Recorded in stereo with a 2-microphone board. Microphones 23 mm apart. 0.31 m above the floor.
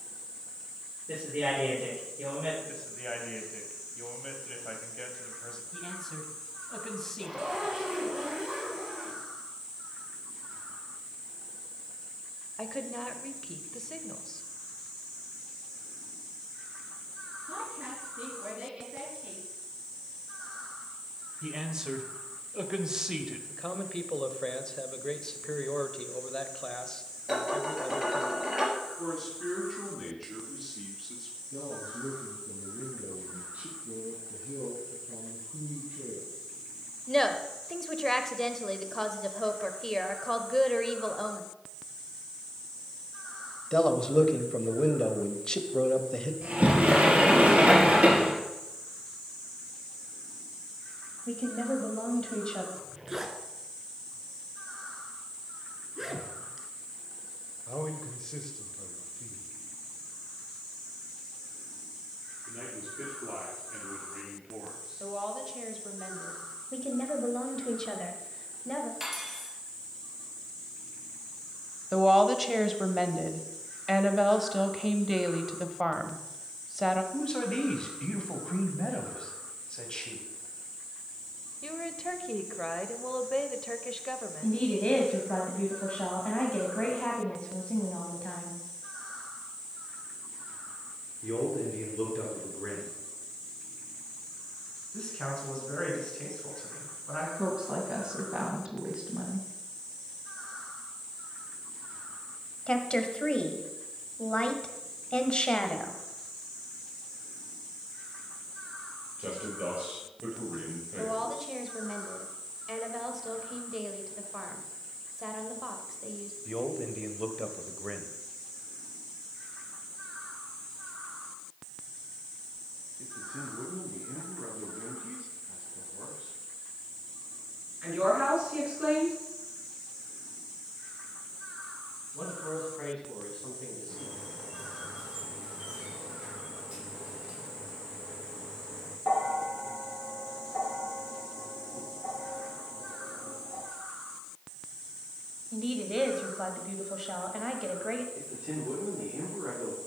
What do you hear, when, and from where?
1.1 s a man speaking: 70° right (ahead or behind), 7 m
2.7 s a man speaking: 35° left (ahead or behind), 2 m
5.7 s a man speaking: 15° left (ahead or behind), 1.7 m
7.2 s a zipper: 45° right (ahead or behind), 5.5 m
12.6 s a woman speaking: 20° left (ahead or behind), 1.0 m
17.5 s a woman speaking: 70° right (ahead or behind), 5 m
21.4 s a man speaking: 30° right (ahead or behind), 1.3 m
23.5 s a man speaking: 25° left (ahead or behind), 0.9 m
27.3 s dishes clattering: 25° right (ahead or behind), 4.5 m
29.0 s a man speaking: 5° left (ahead or behind), 3 m
31.5 s a man speaking: 75° right (ahead or behind), 4.5 m
37.1 s a woman speaking: 15° left (ahead or behind), 0.9 m
43.7 s a man speaking: 35° left (ahead or behind), 1.1 m
46.4 s a sliding door: 85° right, 3 m
51.3 s a woman speaking: 45° left (ahead or behind), 1.9 m
52.8 s a zipper: 15° right (ahead or behind), 1.5 m
57.7 s a man speaking: 20° left (ahead or behind), 1.0 m
62.5 s a man speaking: 25° right (ahead or behind), 5 m
65.0 s a woman speaking: 15° right (ahead or behind), 1.7 m
66.7 s a woman speaking: 25° left (ahead or behind), 1.4 m
69.0 s cutlery clinking: 15° right (ahead or behind), 4 m
71.9 s a woman speaking: 5° right (ahead or behind), 1.1 m
77.1 s a man speaking: 35° left (ahead or behind), 2 m
81.6 s a woman speaking: 30° left (ahead or behind), 0.9 m
84.4 s a woman speaking: 55° left (ahead or behind), 1.7 m
91.2 s a man speaking: 60° left (ahead or behind), 4 m
94.9 s a man speaking: 35° left (ahead or behind), 3.5 m
97.4 s a woman speaking: 45° right (ahead or behind), 2 m
102.7 s a woman speaking: 45° left (ahead or behind), 1.4 m
109.2 s a man speaking: 75° right (ahead or behind), 6 m
111.0 s a woman speaking: 10° right (ahead or behind), 1.4 m
116.5 s a man speaking: 5° left (ahead or behind), 1.1 m
123.0 s a man speaking: 75° right (ahead or behind), 6 m
127.8 s a woman speaking: 55° right (ahead or behind), 4.5 m
132.1 s a man speaking: 25° left (ahead or behind), 3 m
133.9 s a squeak: 50° right (ahead or behind), 7 m
139.1 s a bell: 40° left (ahead or behind), 2.5 m
145.5 s a woman speaking: 10° right (ahead or behind), 1.6 m
148.2 s a man speaking: 70° right (ahead or behind), 7 m